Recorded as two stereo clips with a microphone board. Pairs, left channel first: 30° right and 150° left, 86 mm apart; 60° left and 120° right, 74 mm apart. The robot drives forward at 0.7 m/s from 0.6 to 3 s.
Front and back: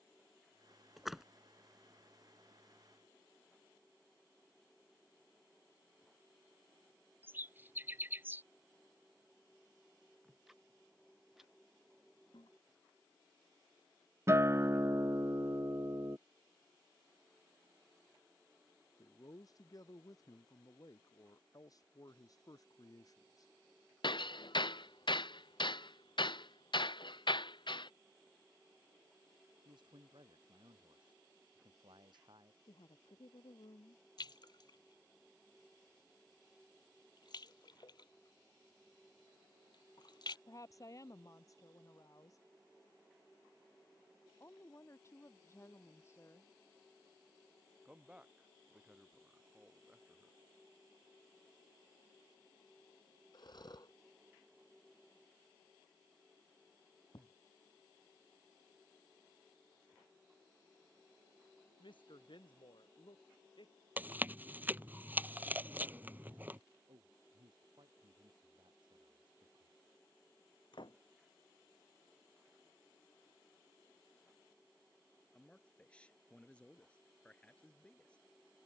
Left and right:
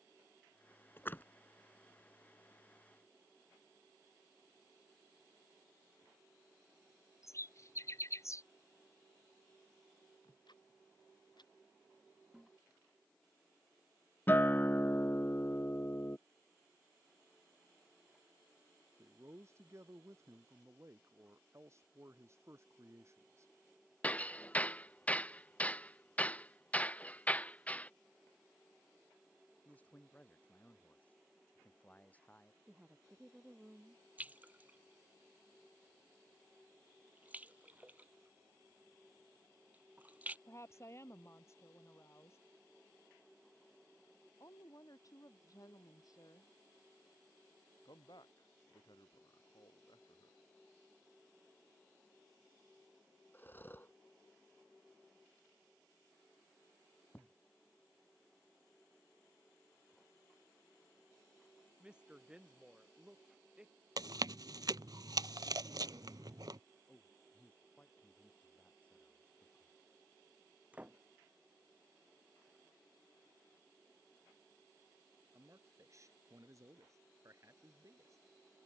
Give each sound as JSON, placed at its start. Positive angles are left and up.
{"t": 1.0, "sound": "a splash", "azimuth_deg": 60}
{"t": 7.2, "sound": "a bird", "azimuth_deg": 90}
{"t": 10.2, "sound": "ticking", "azimuth_deg": 65}
{"t": 12.3, "sound": "a toilet flushing", "azimuth_deg": -30}
{"t": 14.3, "sound": "a guitar", "azimuth_deg": 110}
{"t": 19.0, "sound": "a man speaking", "azimuth_deg": -70}
{"t": 24.0, "sound": "hammering", "azimuth_deg": -10}
{"t": 29.6, "sound": "a man speaking", "azimuth_deg": 130}
{"t": 32.6, "sound": "a woman speaking", "azimuth_deg": -45}
{"t": 34.2, "sound": "a splash", "azimuth_deg": -55}
{"t": 40.5, "sound": "a woman speaking", "azimuth_deg": 10}
{"t": 44.4, "sound": "a woman speaking", "azimuth_deg": 25}
{"t": 47.9, "sound": "a man speaking", "azimuth_deg": 75}
{"t": 53.3, "sound": "breathing", "azimuth_deg": -5}
{"t": 57.1, "sound": "an explosion", "azimuth_deg": -10}
{"t": 61.8, "sound": "a woman speaking", "azimuth_deg": -45}
{"t": 64.0, "sound": "chewing", "azimuth_deg": -145}
{"t": 66.9, "sound": "a man speaking", "azimuth_deg": 130}
{"t": 70.7, "sound": "a door slam", "azimuth_deg": -50}
{"t": 75.3, "sound": "a man speaking", "azimuth_deg": -100}